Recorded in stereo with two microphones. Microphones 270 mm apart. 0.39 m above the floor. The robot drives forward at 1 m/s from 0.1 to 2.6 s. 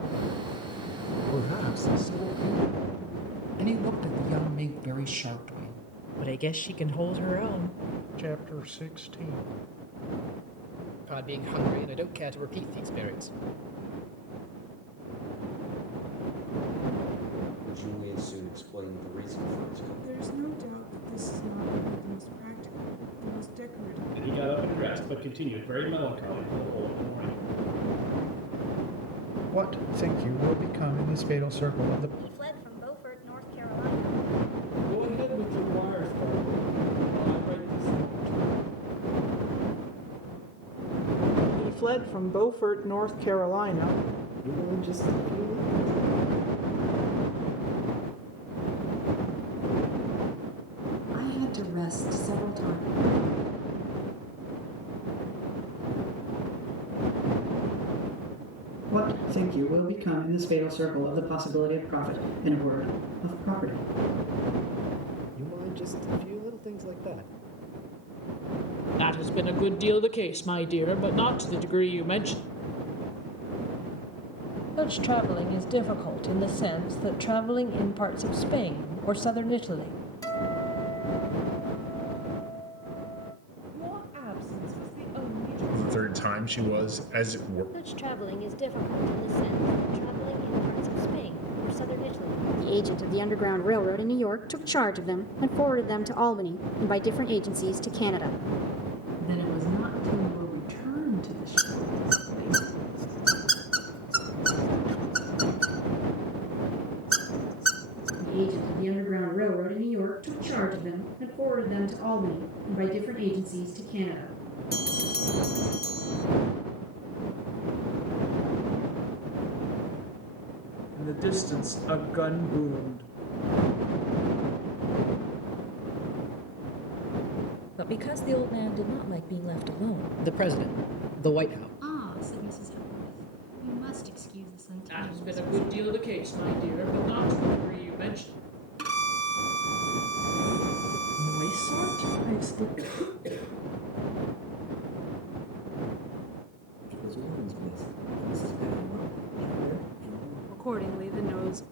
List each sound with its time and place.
1.3 s a man speaking: 25° left (ahead or behind), 1.2 m; by 3.4 s 15° left (ahead or behind), 2.0 m
3.6 s a woman speaking: 30° right (ahead or behind), 3 m
6.2 s a woman speaking: 30° left (ahead or behind), 1.0 m
8.2 s a man speaking: 5° right (ahead or behind), 1.5 m
11.1 s a man speaking: 30° right (ahead or behind), 1.2 m
17.6 s a man speaking: 15° right (ahead or behind), 9.5 m
20.0 s a woman speaking: 55° right (ahead or behind), 3 m
24.1 s a man speaking: 50° right (ahead or behind), 9 m
29.5 s a man speaking: 40° right (ahead or behind), 2.0 m
32.2 s a woman speaking: 60° left (ahead or behind), 1.8 m
34.9 s a man speaking: 30° right (ahead or behind), 10 m
41.6 s a woman speaking: 15° left (ahead or behind), 1.3 m
44.4 s a man speaking: 30° right (ahead or behind), 7 m
51.1 s a woman speaking: 15° right (ahead or behind), 5 m
58.9 s a man speaking: 70° right (ahead or behind), 8 m
65.4 s a man speaking: 30° right (ahead or behind), 1.6 m
69.0 s a woman speaking: 25° left (ahead or behind), 1.5 m
74.8 s a woman speaking: 20° left (ahead or behind), 1.7 m
80.2 s a guitar: 15° left (ahead or behind), 3.5 m
83.7 s a woman speaking: 25° right (ahead or behind), 1.5 m
85.7 s a man speaking: 50° right (ahead or behind), 1.8 m
87.7 s a woman speaking: 25° left (ahead or behind), 1.3 m
92.6 s a woman speaking: 15° left (ahead or behind), 1.0 m
99.2 s a woman speaking: 75° right (ahead or behind), 4 m
101.6 s a squeak: 60° left (ahead or behind), 1.8 m
108.2 s a woman speaking: 35° right (ahead or behind), 7 m
114.7 s a bell: 40° left (ahead or behind), 1.7 m
121.0 s a woman speaking: 10° left (ahead or behind), 4 m
127.8 s a woman speaking: 45° left (ahead or behind), 1.4 m
130.2 s a man speaking: 30° left (ahead or behind), 1.0 m
131.8 s a woman speaking: 75° right (ahead or behind), 4 m
134.9 s a woman speaking: 40° right (ahead or behind), 7 m
138.8 s a violin: 75° right (ahead or behind), 2.0 m
141.2 s a woman speaking: 55° right (ahead or behind), 3 m
142.8 s a cough: 35° right (ahead or behind), 7 m
146.9 s a man speaking: 80° right, 8 m
150.5 s a woman speaking: 5° right (ahead or behind), 0.8 m